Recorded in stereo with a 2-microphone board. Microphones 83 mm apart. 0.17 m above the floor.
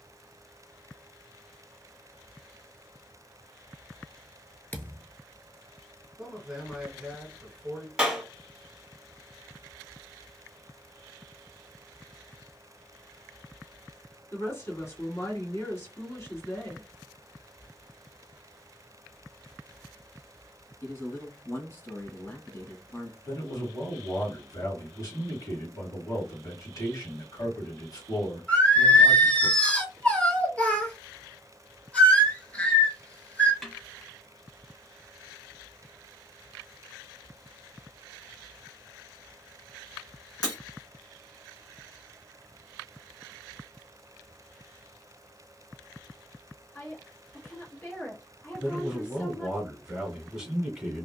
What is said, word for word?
Some of them I have had for forty years. The rest of us were mighty near as foolish as they. It is a little one-story dilapidated farm. That it was a well-watered valley was indicated by the wealth of vegetation that carpeted its floor and occupied. I, I cannot bear it. I have that it was a well-watered valley was indicated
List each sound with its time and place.
4.7 s a thud: 25° left (ahead or behind), 0.6 m
6.2 s a man speaking: 5° right (ahead or behind), 1.4 m
8.0 s a clap: 10° right (ahead or behind), 1.3 m
14.3 s a woman speaking: 35° left (ahead or behind), 1.9 m
20.8 s a man speaking: 35° left (ahead or behind), 1.5 m
23.2 s a man speaking: 50° left (ahead or behind), 2 m
28.5 s singing: 15° left (ahead or behind), 0.9 m
33.6 s a snare drum: 5° left (ahead or behind), 1.1 m
40.4 s breaking glass: 50° left (ahead or behind), 1.1 m
46.7 s a woman speaking: 35° left (ahead or behind), 1.9 m
48.6 s a man speaking: 10° right (ahead or behind), 1.1 m